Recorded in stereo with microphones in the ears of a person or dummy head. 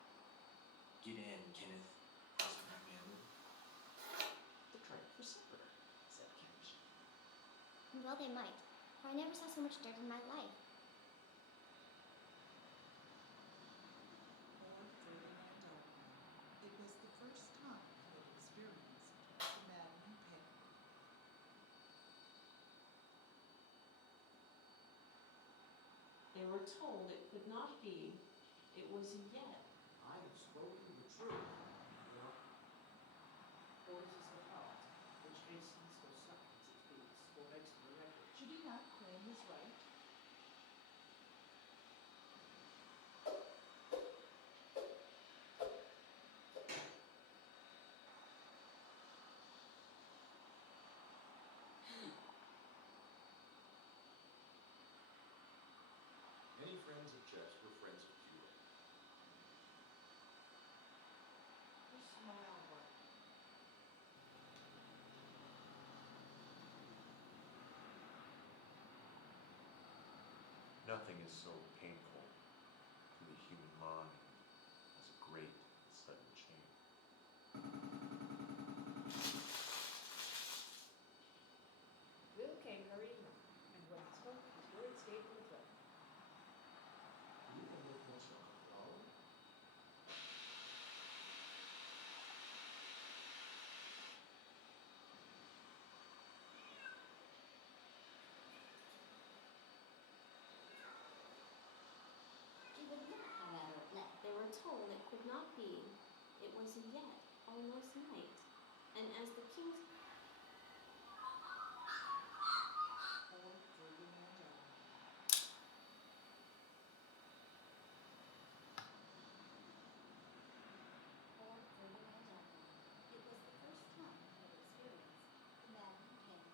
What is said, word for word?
Get in, Kenneth. How's my family? They're trying for supper, said Kenneth. Well, they might, for I never saw so much dirt in my life. Poor Ferdinand D'Artagnan. It was the first time he had experienced the maddening pain. They were told it could not be. It was yet. I have spoken the truth. Well, or is this a heart, which hastens or seconds its beats, or makes the record? Should he not claim his right? Many friends of chess were friends of Cuba. You smile, what? Nothing is so painful to the human mind as a great sudden change. Will came hurrying up, and when he spoke, his words gave him a threat. You can look much like a flower. It would not, however, let they were told it could not be. It was yet almost night, and as the king's it was the first time he had experienced the maddening pains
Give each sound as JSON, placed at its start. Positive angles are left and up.
{"t": 1.0, "sound": "a man speaking", "side_deg": 0, "distance_m": 0.8}
{"t": 2.4, "sound": "scissors", "side_deg": -50, "distance_m": 0.7}
{"t": 4.7, "sound": "a woman speaking", "side_deg": 30, "distance_m": 0.6}
{"t": 7.9, "sound": "a woman speaking", "side_deg": 20, "distance_m": 0.5}
{"t": 14.6, "sound": "a woman speaking", "side_deg": -45, "distance_m": 0.5}
{"t": 19.4, "sound": "breaking glass", "side_deg": -20, "distance_m": 1.8}
{"t": 26.3, "sound": "a woman speaking", "side_deg": 40, "distance_m": 1.7}
{"t": 30.0, "sound": "a man speaking", "side_deg": -70, "distance_m": 0.8}
{"t": 31.3, "sound": "an explosion", "side_deg": 10, "distance_m": 0.9}
{"t": 33.9, "sound": "a man speaking", "side_deg": 10, "distance_m": 1.7}
{"t": 38.3, "sound": "a woman speaking", "side_deg": -15, "distance_m": 0.6}
{"t": 43.2, "sound": "a whoosh", "side_deg": 35, "distance_m": 1.6}
{"t": 46.7, "sound": "a gunshot", "side_deg": -30, "distance_m": 0.9}
{"t": 51.8, "sound": "a gasp", "side_deg": 0, "distance_m": 1.2}
{"t": 56.6, "sound": "a man speaking", "side_deg": -70, "distance_m": 0.8}
{"t": 61.9, "sound": "a woman speaking", "side_deg": -10, "distance_m": 1.2}
{"t": 64.2, "sound": "a microwave", "side_deg": 40, "distance_m": 0.7}
{"t": 70.8, "sound": "a man speaking", "side_deg": 35, "distance_m": 0.6}
{"t": 77.5, "sound": "a gunshot", "side_deg": -60, "distance_m": 0.8}
{"t": 79.1, "sound": "crumpling", "side_deg": 25, "distance_m": 0.6}
{"t": 82.3, "sound": "a woman speaking", "side_deg": 15, "distance_m": 0.7}
{"t": 87.5, "sound": "a man speaking", "side_deg": -70, "distance_m": 1.0}
{"t": 90.1, "sound": "a hiss", "side_deg": -40, "distance_m": 2.0}
{"t": 96.5, "sound": "a cat meowing", "side_deg": -20, "distance_m": 2.0}
{"t": 102.7, "sound": "a woman speaking", "side_deg": 30, "distance_m": 2.0}
{"t": 104.2, "sound": "a woman speaking", "side_deg": 55, "distance_m": 0.6}
{"t": 109.9, "sound": "a bird", "side_deg": -15, "distance_m": 1.0}
{"t": 113.3, "sound": "a woman speaking", "side_deg": 35, "distance_m": 1.9}
{"t": 115.3, "sound": "a camera shutter", "side_deg": 55, "distance_m": 0.5}
{"t": 121.4, "sound": "a woman speaking", "side_deg": 10, "distance_m": 2.0}